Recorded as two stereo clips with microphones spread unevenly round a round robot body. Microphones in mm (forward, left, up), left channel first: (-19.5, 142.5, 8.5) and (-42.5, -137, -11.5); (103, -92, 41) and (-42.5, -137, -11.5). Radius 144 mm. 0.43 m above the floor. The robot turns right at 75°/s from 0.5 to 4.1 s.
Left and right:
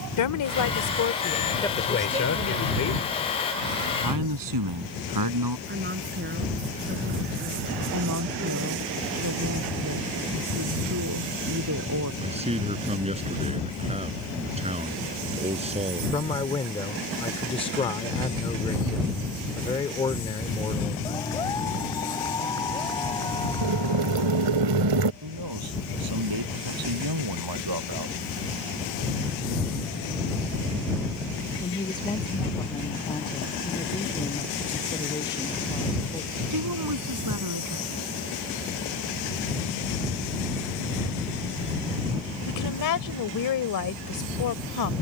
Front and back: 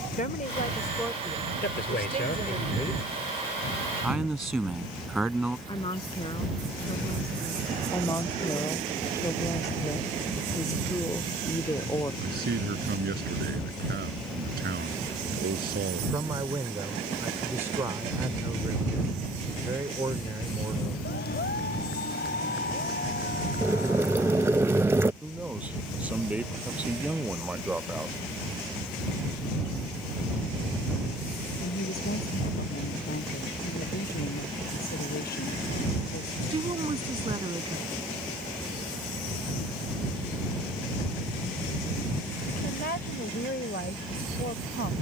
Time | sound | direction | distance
0.2 | a woman speaking | 80° left | ?
1.6 | a man speaking | 10° left | ?
4.0 | a man speaking | 85° right | ?
5.7 | a woman speaking | 40° right | ?
7.9 | a woman speaking | 50° right | ?
12.2 | a man speaking | 165° right | ?
16.1 | a man speaking | 155° left | ?
21.1 | a clap | 5° left | ?
23.6 | boiling | 90° right | ?
25.2 | a man speaking | 80° right | ?
31.6 | a woman speaking | 10° left | ?
36.5 | a woman speaking | 110° right | ?
42.5 | a woman speaking | 75° left | ?